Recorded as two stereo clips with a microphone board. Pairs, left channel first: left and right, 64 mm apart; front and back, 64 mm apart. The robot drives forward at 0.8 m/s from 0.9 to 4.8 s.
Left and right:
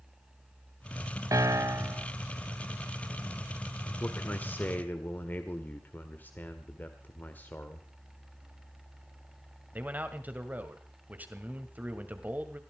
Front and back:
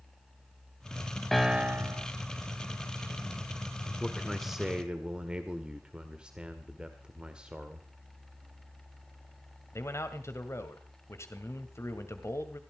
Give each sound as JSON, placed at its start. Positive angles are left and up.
{"t": 1.3, "sound": "a piano", "azimuth_deg": -85, "distance_m": 0.5}
{"t": 4.0, "sound": "a man speaking", "azimuth_deg": 70, "distance_m": 1.4}
{"t": 9.7, "sound": "a man speaking", "azimuth_deg": -30, "distance_m": 2.5}